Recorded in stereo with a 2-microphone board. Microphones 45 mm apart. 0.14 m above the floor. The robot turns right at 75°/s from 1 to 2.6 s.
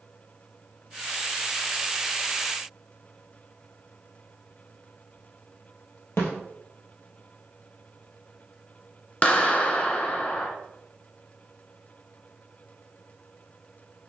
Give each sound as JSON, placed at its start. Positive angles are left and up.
{"t": 6.2, "sound": "a snare drum", "side_deg": 65, "distance_m": 2.5}
{"t": 9.2, "sound": "a clap", "side_deg": 30, "distance_m": 1.5}